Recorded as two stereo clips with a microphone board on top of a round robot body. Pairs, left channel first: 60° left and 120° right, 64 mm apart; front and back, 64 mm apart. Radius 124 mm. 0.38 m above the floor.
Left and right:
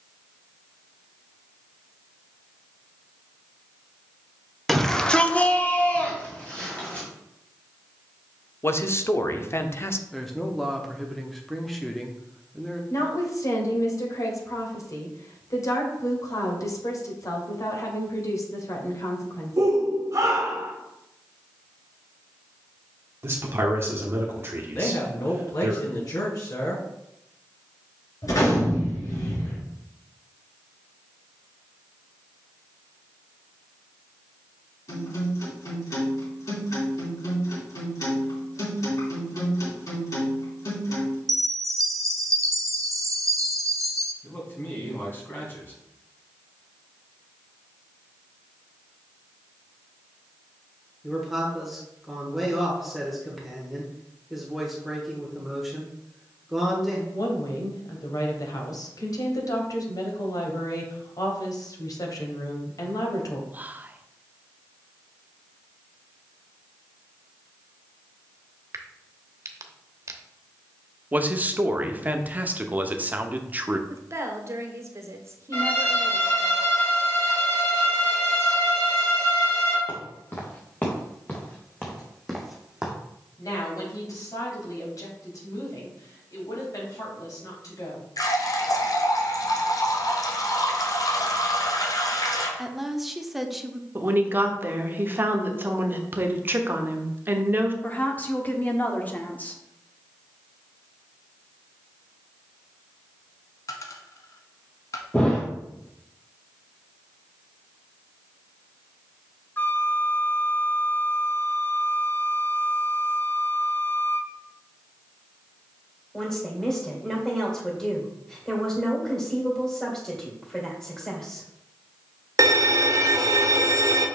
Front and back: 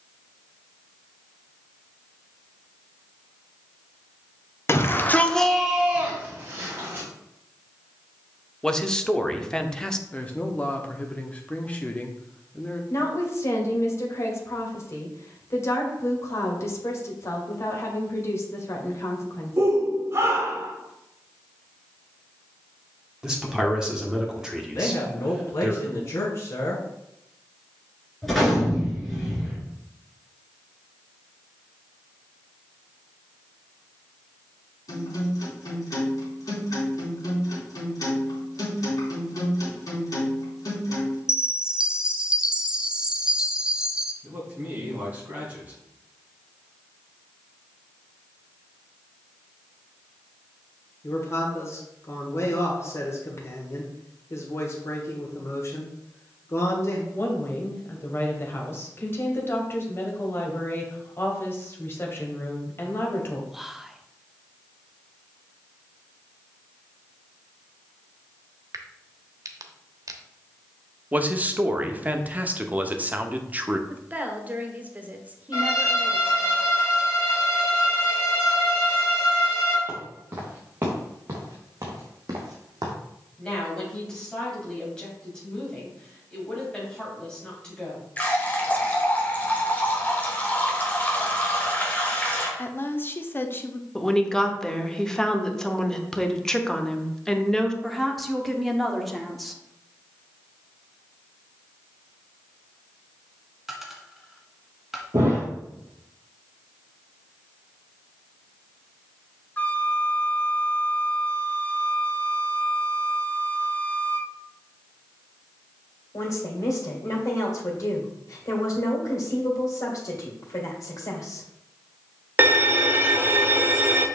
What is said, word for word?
Was his story fantastic? There's no law prohibiting spring shooting, and there... Notwithstanding Mister Craig's prophecy, the dark blue cloud dispersed itself without having produced the threatened consequences. This papyrus is a medical treatise. They have no place They're... in the church, sir. They look to me like scratches. Your papa's gone way off, said his companion, his voice breaking with emotion. Gone to... One wing, at the right of the house, contained the doctor's medical library, office, reception room, and laboratory. Why? Was his story, fantastical as it sounded, true? With Bell, during these visits, he never omitted... Now, when he decidedly objected to moving, it would have been heartless not to go. At last she said she would... But when he got there, he found that someone had played a trick on him, and no... Perhaps you'll give me another chance. Once they missed it, nothing else would do. There was no conceivable substitute for that success.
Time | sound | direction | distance
4.7 | a shout | 25° right | 1.3 m
8.6 | a man speaking | 75° left | 1.0 m
10.1 | a man speaking | 20° right | 1.0 m
12.9 | a woman speaking | 40° left | 2.0 m
19.6 | a shout | 145° right | 1.3 m
23.2 | a man speaking | 105° right | 1.5 m
24.7 | a man speaking | 50° left | 3.5 m
28.2 | a gunshot | 90° left | 3.5 m
34.9 | a guitar | 30° left | 4 m
41.3 | a chime | 105° right | 0.9 m
44.2 | a man speaking | 115° left | 4 m
51.0 | a man speaking | 30° right | 1.5 m
57.1 | a woman speaking | 50° left | 2 m
63.5 | whispering | 100° right | 0.9 m
68.7 | a crack | 155° right | 1.0 m
71.1 | a man speaking | 145° right | 1.0 m
73.9 | a woman speaking | 125° right | 1.5 m
75.5 | a violin | 30° left | 3.5 m
79.9 | footsteps | 115° left | 3.5 m
83.4 | a woman speaking | 75° left | 4 m
88.2 | a running tap | 65° left | 1.5 m
92.6 | a woman speaking | 35° right | 1.1 m
94.0 | a woman speaking | 75° right | 1.2 m
97.8 | a woman speaking | 90° left | 1.4 m
103.7 | a dropped coin | 95° left | 0.9 m
105.1 | a thud | 130° left | 1.8 m
109.6 | a flute | 40° left | 0.7 m
116.1 | a woman speaking | 15° right | 2.5 m
122.4 | a violin | 130° right | 1.0 m